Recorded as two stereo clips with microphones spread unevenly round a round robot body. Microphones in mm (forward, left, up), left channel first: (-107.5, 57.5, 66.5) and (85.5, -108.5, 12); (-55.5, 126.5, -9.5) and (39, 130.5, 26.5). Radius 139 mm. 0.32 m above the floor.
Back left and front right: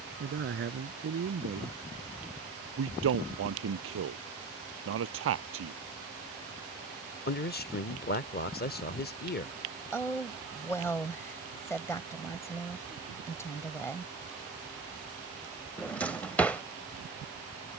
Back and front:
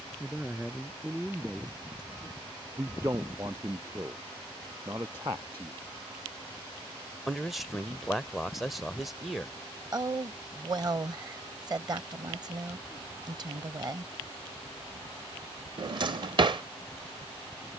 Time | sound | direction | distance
0.2 | a man speaking | 85° right | ?
2.8 | a man speaking | 75° right | ?
7.3 | a man speaking | 140° left | ?
9.9 | a woman speaking | 50° left | ?
15.8 | a drawer | 45° left | ?